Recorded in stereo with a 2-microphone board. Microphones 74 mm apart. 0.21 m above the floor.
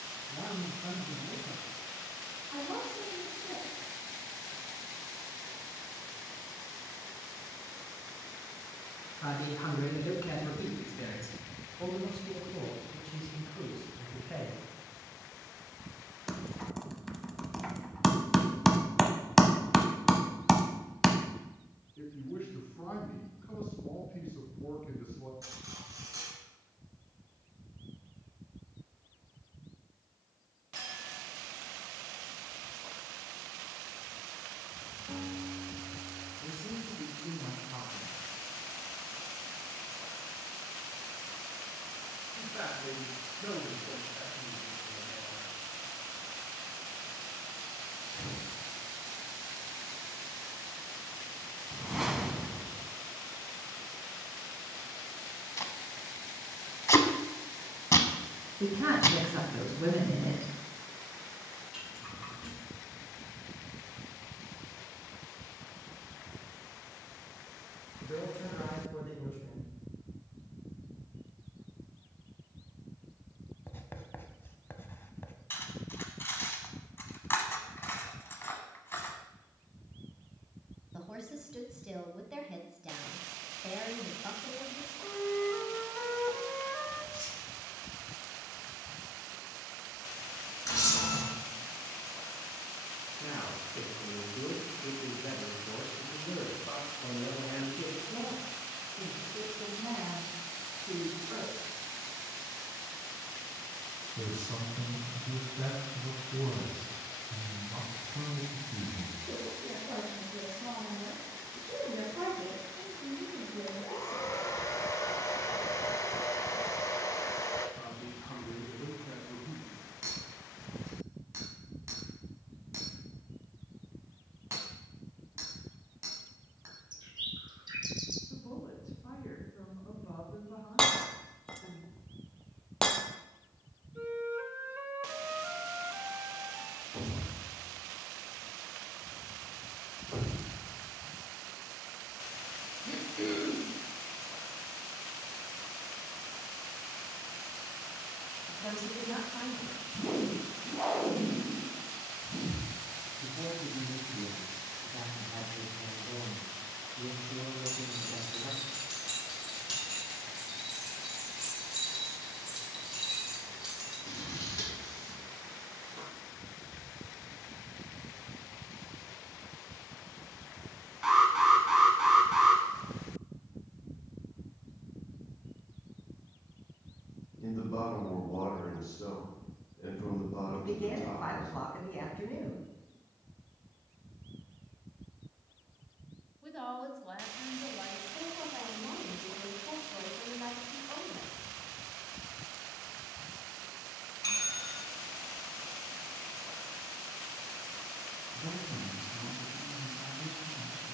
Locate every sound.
0.3 s a man speaking: 5° right (ahead or behind), 1.3 m
2.5 s a woman speaking: 35° right (ahead or behind), 2 m
9.2 s a man speaking: 45° left (ahead or behind), 1.9 m
11.8 s a man speaking: 10° left (ahead or behind), 1.4 m
16.3 s typing on a keyboard: 5° left (ahead or behind), 0.8 m
22.0 s a man speaking: 25° left (ahead or behind), 2 m
25.4 s cutlery clinking: 50° right (ahead or behind), 1.7 m
30.8 s a clink: 75° left (ahead or behind), 3.5 m
35.1 s a guitar: centre (ahead or behind), 4 m
36.4 s a man speaking: 55° right (ahead or behind), 2.5 m
42.4 s a man speaking: 25° right (ahead or behind), 3 m
48.1 s a gunshot: 35° left (ahead or behind), 2 m
51.7 s a whoosh: 5° right (ahead or behind), 0.6 m
55.6 s tape being pulled: 45° left (ahead or behind), 0.7 m
58.6 s a woman speaking: 35° right (ahead or behind), 1.9 m
61.7 s a rattle: 5° right (ahead or behind), 4 m
68.0 s a man speaking: 30° left (ahead or behind), 3 m
73.7 s writing: 30° left (ahead or behind), 0.6 m
75.5 s cutlery clinking: 30° left (ahead or behind), 0.9 m
80.9 s a woman speaking: 10° right (ahead or behind), 0.9 m
85.0 s a flute: 15° left (ahead or behind), 0.9 m
87.1 s a dropped coin: 75° right (ahead or behind), 3.5 m
90.7 s a camera shutter: 50° left (ahead or behind), 2.5 m
93.2 s a man speaking: 75° left (ahead or behind), 4 m
98.1 s a woman speaking: 50° right (ahead or behind), 2.5 m
104.2 s a man speaking: 40° right (ahead or behind), 1.9 m
109.3 s a woman speaking: 55° right (ahead or behind), 4 m
113.7 s a hair dryer: 45° left (ahead or behind), 0.5 m
117.8 s a man speaking: 50° left (ahead or behind), 2.5 m
120.0 s a clink: 40° right (ahead or behind), 1.3 m
126.9 s a bird: 85° right, 1.4 m
128.3 s a woman speaking: 50° left (ahead or behind), 2 m
130.8 s breaking glass: 10° left (ahead or behind), 0.8 m
133.9 s a flute: 30° right (ahead or behind), 0.6 m
136.9 s a thud: 70° right (ahead or behind), 3.5 m
142.8 s throat clearing: 10° left (ahead or behind), 2 m
148.5 s a woman speaking: 5° left (ahead or behind), 1.4 m
149.9 s a whoosh: centre (ahead or behind), 0.8 m
153.2 s a man speaking: 70° right (ahead or behind), 4 m
157.7 s keys jangling: 5° right (ahead or behind), 4.5 m
164.1 s scissors: 55° left (ahead or behind), 3 m
166.0 s a pop: 70° right (ahead or behind), 2 m
171.0 s an alarm: 5° right (ahead or behind), 1.6 m
177.4 s a man speaking: 65° left (ahead or behind), 3 m
180.5 s a man speaking: 25° left (ahead or behind), 1.7 m
186.4 s a woman speaking: 5° left (ahead or behind), 1.3 m
188.1 s a woman speaking: 30° right (ahead or behind), 1.7 m
194.2 s a bell: 55° left (ahead or behind), 1.5 m
198.3 s a man speaking: 10° right (ahead or behind), 2.0 m